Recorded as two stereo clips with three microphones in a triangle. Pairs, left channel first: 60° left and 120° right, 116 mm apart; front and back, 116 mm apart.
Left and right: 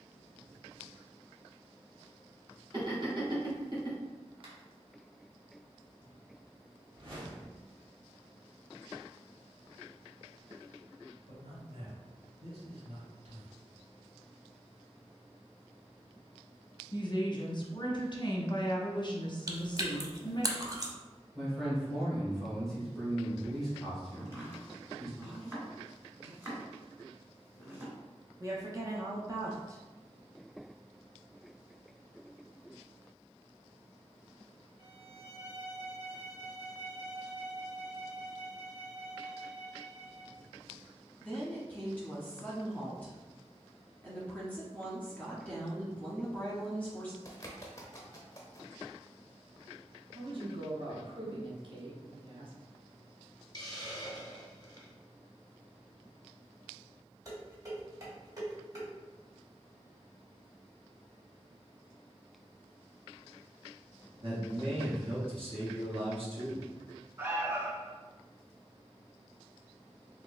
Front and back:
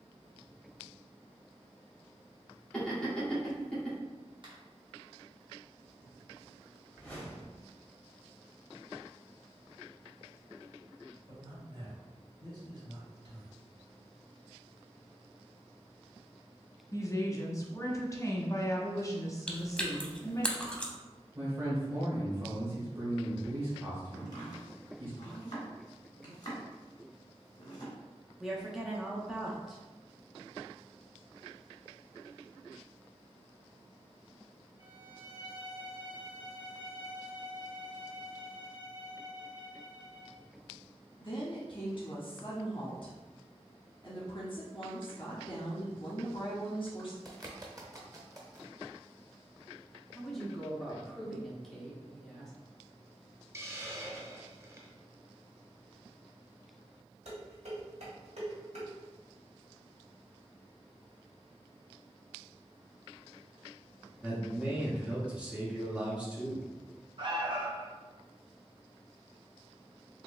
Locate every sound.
2.7 s laughter: 85° right, 1.6 m
4.4 s a finger snap: 145° right, 1.0 m
6.9 s a whoosh: 75° right, 1.2 m
11.3 s a man speaking: 135° right, 1.5 m
16.9 s a woman speaking: 50° left, 0.7 m
19.5 s chewing: 75° right, 0.6 m
21.4 s a man speaking: 145° left, 1.3 m
24.1 s chopping: 50° right, 1.8 m
28.4 s a woman speaking: 100° right, 0.6 m
34.8 s a violin: 140° right, 1.0 m
41.2 s a woman speaking: 10° right, 1.2 m
47.2 s a bird: 120° left, 0.8 m
50.1 s a woman speaking: 90° right, 1.0 m
53.5 s a hiss: 115° left, 0.7 m
57.2 s dishes clattering: straight behind, 1.9 m
64.2 s a man speaking: 105° right, 1.3 m
67.2 s an alarm: straight behind, 0.6 m